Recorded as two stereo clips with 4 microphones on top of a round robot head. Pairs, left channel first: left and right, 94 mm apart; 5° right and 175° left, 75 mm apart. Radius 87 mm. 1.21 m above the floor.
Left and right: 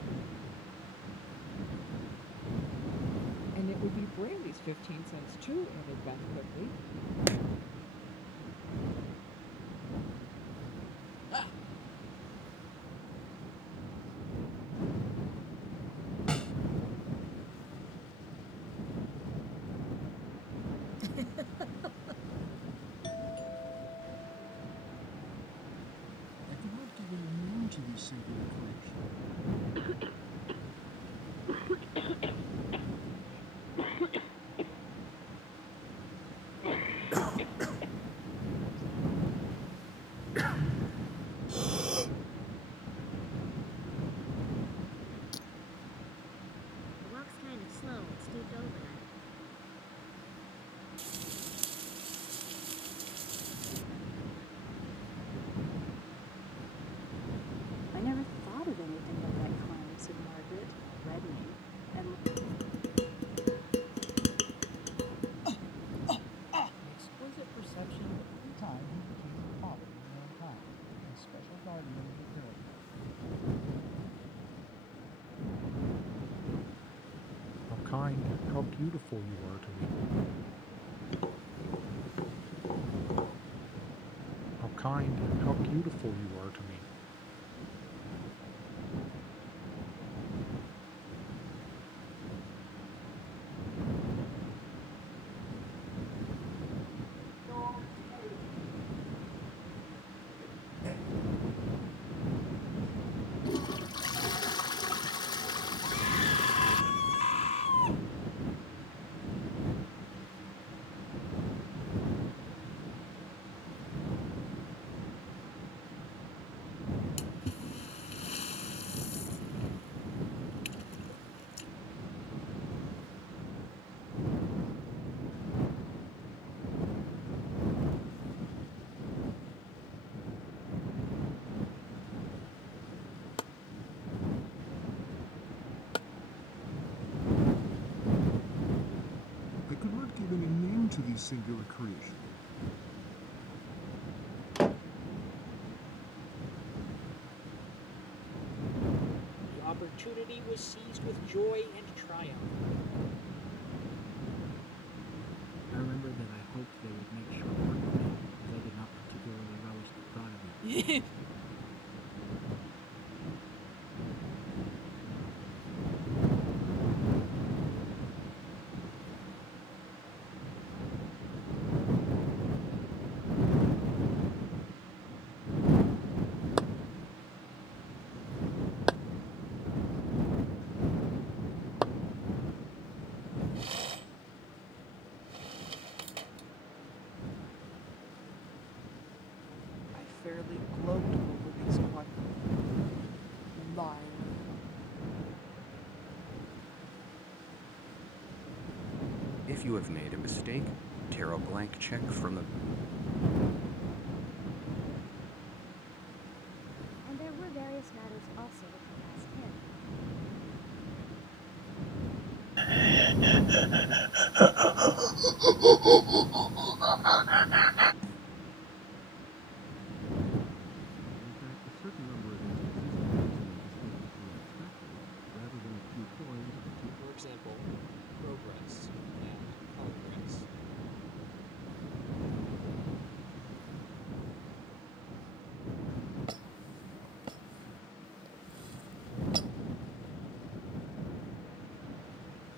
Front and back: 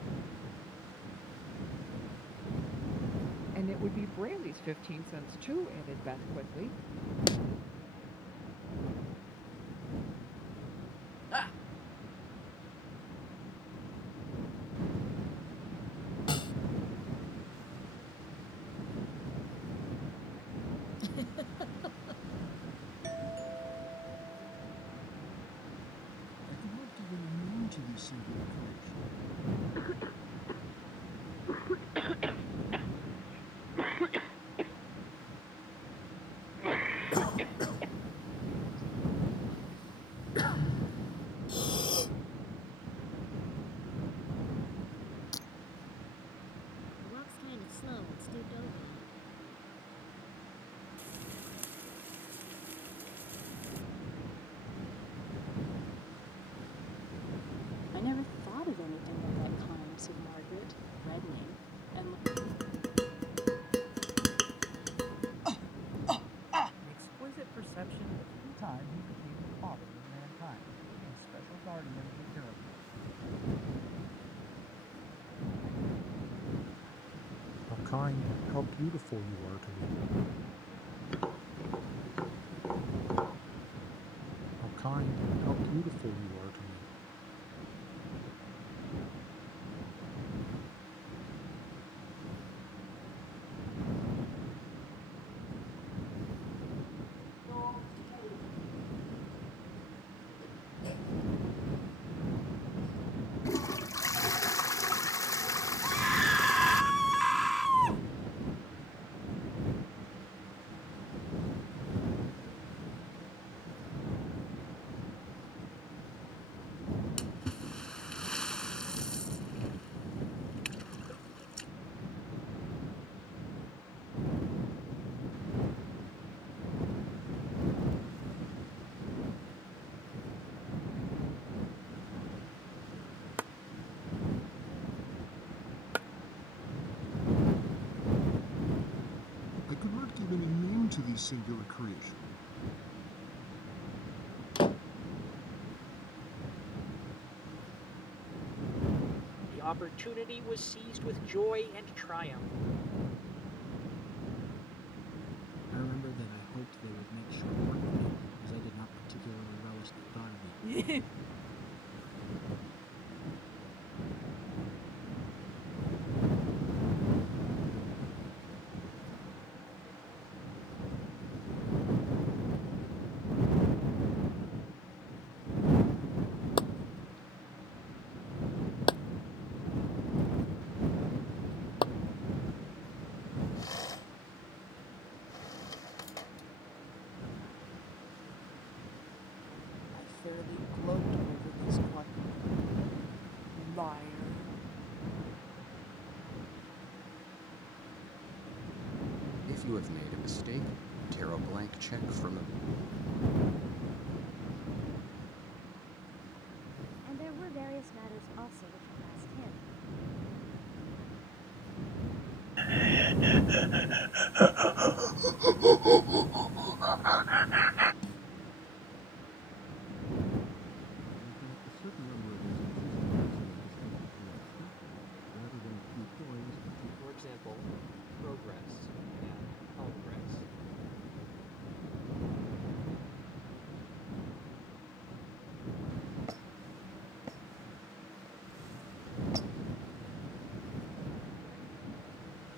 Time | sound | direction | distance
3.5 | a woman speaking | 105° left | ?
7.3 | a clap | 20° right | ?
11.3 | a shout | 65° left | ?
16.3 | a snare drum | 5° left | ?
21.0 | a giggle | 35° right | ?
23.0 | a doorbell | 125° left | ?
26.5 | a man speaking | 45° right | ?
29.8 | a cough | 60° right | ?
31.9 | a cough | 95° left | ?
37.1 | a cough | straight ahead | ?
41.5 | breathing | 10° right | ?
45.3 | breaking glass | 35° left | ?
47.0 | a woman speaking | 5° right | ?
51.0 | frying | 115° right | ?
57.9 | a woman speaking | 20° left | ?
62.3 | dishes clattering | 90° left | ?
65.5 | a shout | 95° left | ?
66.8 | a man speaking | 115° left | ?
68.4 | a man speaking | 115° left | ?
77.7 | a man speaking | 20° left | ?
81.1 | tapping | 75° left | ?
84.6 | a man speaking | 170° right | ?
97.5 | a sliding door | 20° right | ?
103.5 | a toilet flushing | 40° left | ?
105.8 | a scream | 85° left | ?
117.2 | a splash | 75° left | ?
133.4 | chopping | 110° left | ?
139.7 | a man speaking | 25° left | ?
144.6 | a door slam | straight ahead | ?
149.5 | a man speaking | 70° left | ?
155.7 | a man speaking | 15° left | ?
160.6 | a giggle | 115° right | ?
176.6 | chopping | 5° right | ?
183.6 | a rattle | 55° right | ?
189.9 | a woman speaking | 5° left | ?
193.5 | a woman speaking | 120° left | ?
199.5 | a man speaking | 155° right | ?
207.1 | a woman speaking | 135° left | ?
212.6 | laughter | 130° right | ?
218.0 | a snare drum | 20° right | ?
221.2 | a man speaking | 5° right | ?
227.0 | a man speaking | 80° right | ?
236.3 | a squeak | 125° right | ?